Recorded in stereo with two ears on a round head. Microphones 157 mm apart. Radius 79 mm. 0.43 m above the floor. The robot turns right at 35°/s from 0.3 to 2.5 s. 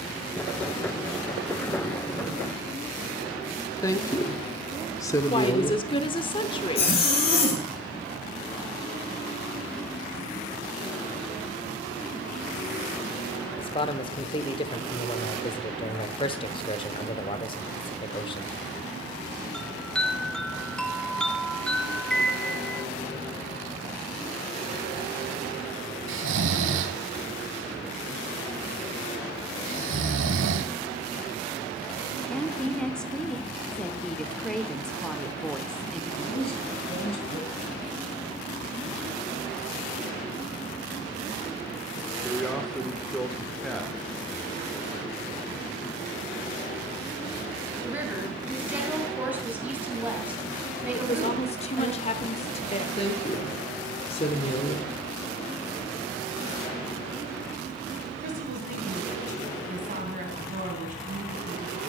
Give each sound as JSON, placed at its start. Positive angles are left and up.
{"t": 3.8, "sound": "a woman speaking", "side_deg": 20, "distance_m": 0.8}
{"t": 5.3, "sound": "a woman speaking", "side_deg": 30, "distance_m": 0.9}
{"t": 6.8, "sound": "a zipper", "side_deg": 35, "distance_m": 4.0}
{"t": 13.6, "sound": "a man speaking", "side_deg": 30, "distance_m": 0.9}
{"t": 19.5, "sound": "a chime", "side_deg": 5, "distance_m": 0.5}
{"t": 26.1, "sound": "snoring", "side_deg": -75, "distance_m": 0.7}
{"t": 32.2, "sound": "a woman speaking", "side_deg": 5, "distance_m": 0.8}
{"t": 36.1, "sound": "a man speaking", "side_deg": 35, "distance_m": 4.0}
{"t": 42.1, "sound": "a man speaking", "side_deg": 5, "distance_m": 0.9}
{"t": 47.8, "sound": "a woman speaking", "side_deg": -10, "distance_m": 3.0}
{"t": 50.9, "sound": "a woman speaking", "side_deg": 35, "distance_m": 1.0}
{"t": 53.0, "sound": "a woman speaking", "side_deg": 35, "distance_m": 1.3}
{"t": 58.2, "sound": "a woman speaking", "side_deg": -50, "distance_m": 3.5}